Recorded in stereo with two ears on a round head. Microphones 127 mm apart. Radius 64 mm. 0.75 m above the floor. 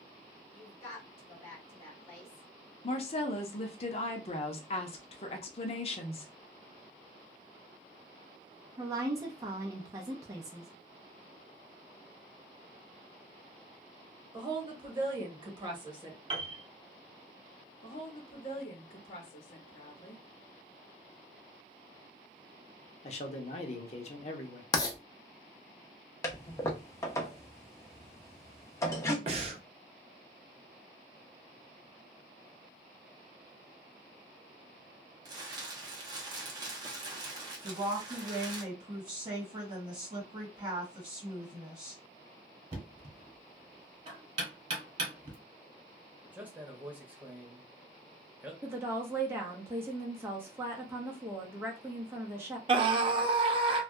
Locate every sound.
0.5 s a woman speaking: 20° left (ahead or behind), 1.3 m
2.8 s a woman speaking: 45° left (ahead or behind), 0.6 m
8.8 s a woman speaking: 25° right (ahead or behind), 0.5 m
14.3 s a woman speaking: 30° right (ahead or behind), 1.1 m
16.3 s a piano: 40° right (ahead or behind), 0.9 m
17.8 s a woman speaking: 45° left (ahead or behind), 0.9 m
23.0 s a man speaking: 50° left (ahead or behind), 0.7 m
24.7 s writing: 25° left (ahead or behind), 0.7 m
26.2 s a toilet flushing: 20° left (ahead or behind), 0.6 m
29.3 s breathing: 40° right (ahead or behind), 0.6 m
35.2 s crumpling: 30° right (ahead or behind), 0.8 m
37.6 s a woman speaking: 35° right (ahead or behind), 1.5 m
42.7 s knocking: 40° right (ahead or behind), 1.1 m
46.2 s a man speaking: 10° right (ahead or behind), 0.8 m
48.6 s a woman speaking: 15° right (ahead or behind), 0.7 m
52.7 s a scream: 35° right (ahead or behind), 0.7 m